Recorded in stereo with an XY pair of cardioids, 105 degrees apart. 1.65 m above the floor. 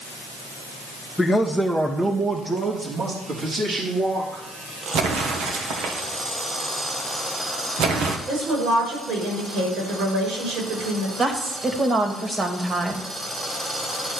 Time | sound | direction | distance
1.2 | a man speaking | 20° left | 1.4 m
4.9 | an explosion | 70° right | 1.6 m
8.3 | a woman speaking | 65° right | 6.5 m
11.2 | a woman speaking | 30° right | 2.5 m